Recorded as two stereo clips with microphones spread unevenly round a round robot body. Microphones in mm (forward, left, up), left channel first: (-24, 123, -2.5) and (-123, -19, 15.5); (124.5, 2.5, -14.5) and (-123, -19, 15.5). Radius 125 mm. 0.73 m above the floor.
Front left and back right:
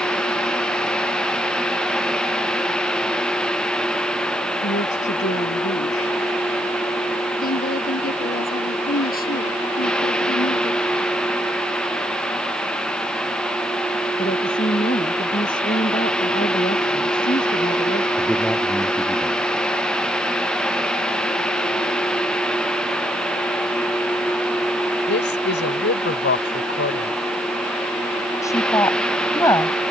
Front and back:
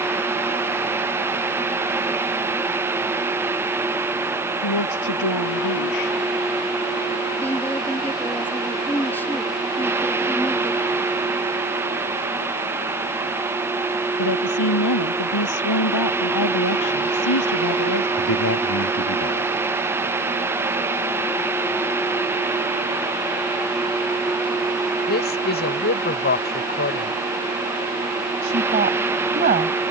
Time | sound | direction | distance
4.6 | a woman speaking | 10° left | ?
7.4 | a woman speaking | 90° left | ?
14.2 | a woman speaking | 5° right | ?
18.2 | a man speaking | 30° right | ?
25.1 | a man speaking | 55° left | ?
28.4 | a woman speaking | 125° left | ?